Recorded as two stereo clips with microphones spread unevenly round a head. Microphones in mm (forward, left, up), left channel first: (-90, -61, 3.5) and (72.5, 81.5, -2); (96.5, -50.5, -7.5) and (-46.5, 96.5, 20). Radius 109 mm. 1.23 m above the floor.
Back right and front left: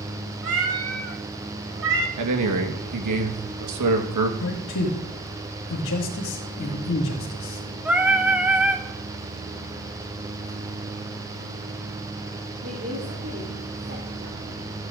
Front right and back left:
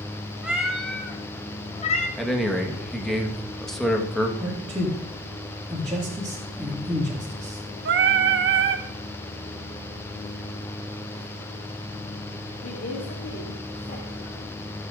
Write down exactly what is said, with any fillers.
At any rate, he gave a sort of gurgle. Part two, injustice and injustice.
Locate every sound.
0.4 s a cat meowing: 55° left, 1.6 m; by 2.1 s 10° left, 1.5 m
2.2 s a man speaking: 45° left, 1.4 m
4.4 s a man speaking: 150° right, 2 m
7.8 s singing: 125° left, 0.9 m
12.6 s a woman speaking: 5° right, 2 m